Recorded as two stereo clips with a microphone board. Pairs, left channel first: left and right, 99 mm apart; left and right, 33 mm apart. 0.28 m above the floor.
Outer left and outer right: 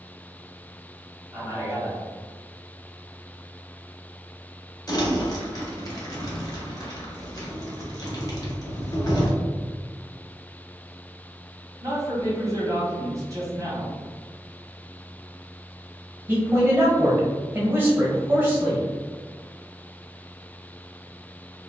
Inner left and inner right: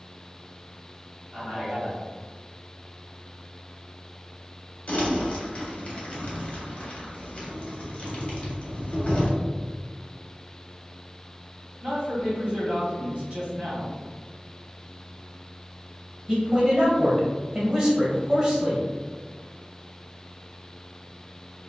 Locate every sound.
1.3 s a man speaking: 20° right (ahead or behind), 1.1 m
4.9 s crumpling: 40° left (ahead or behind), 1.0 m
11.8 s a man speaking: 35° right (ahead or behind), 1.4 m
16.3 s a man speaking: 20° right (ahead or behind), 1.1 m